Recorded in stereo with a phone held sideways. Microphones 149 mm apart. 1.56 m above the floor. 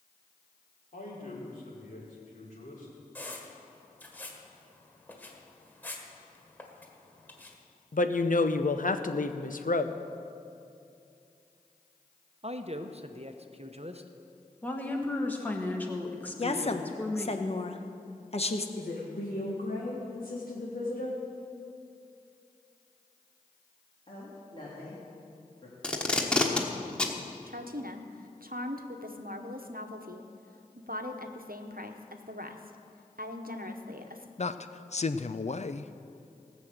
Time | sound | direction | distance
0.9 | a man speaking | 70° left (ahead or behind) | 4.5 m
3.1 | a squeak | 10° left (ahead or behind) | 1.6 m
7.9 | a woman speaking | 65° left (ahead or behind) | 0.8 m
12.4 | a man speaking | 45° right (ahead or behind) | 0.8 m
14.6 | a woman speaking | 10° left (ahead or behind) | 1.6 m
16.4 | a woman speaking | 45° left (ahead or behind) | 0.9 m
18.8 | a woman speaking | 75° left (ahead or behind) | 1.9 m
24.1 | a man speaking | 40° left (ahead or behind) | 2.5 m
25.8 | tape being pulled | 5° left (ahead or behind) | 1.2 m
27.5 | a woman speaking | 75° right (ahead or behind) | 1.0 m
34.4 | a man speaking | 50° left (ahead or behind) | 0.5 m